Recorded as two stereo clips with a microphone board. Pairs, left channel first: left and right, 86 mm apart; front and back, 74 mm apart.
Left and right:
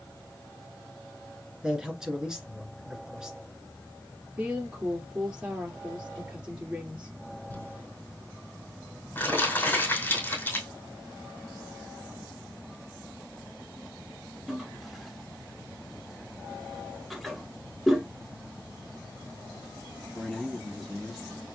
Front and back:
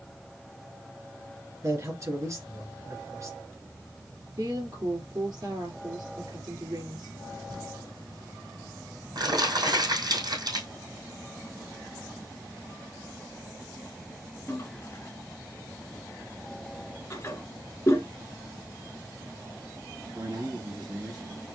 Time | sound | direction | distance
1.6 | a man speaking | 170° right | 2 m
4.4 | a woman speaking | 165° right | 2.5 m
7.5 | crumpling | 155° left | 3 m
14.5 | a toilet flushing | 5° right | 1.8 m
20.1 | a man speaking | straight behind | 2.5 m